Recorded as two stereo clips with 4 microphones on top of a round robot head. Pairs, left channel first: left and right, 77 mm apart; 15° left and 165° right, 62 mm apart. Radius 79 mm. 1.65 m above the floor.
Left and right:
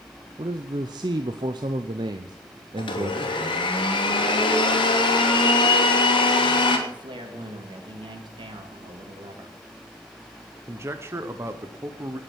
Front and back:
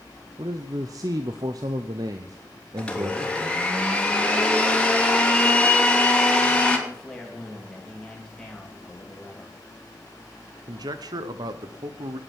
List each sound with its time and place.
0.4 s a man speaking: 130° right, 0.5 m
2.8 s a blender: 85° left, 3 m
6.9 s a man speaking: 70° right, 3 m
10.7 s a man speaking: 150° right, 0.9 m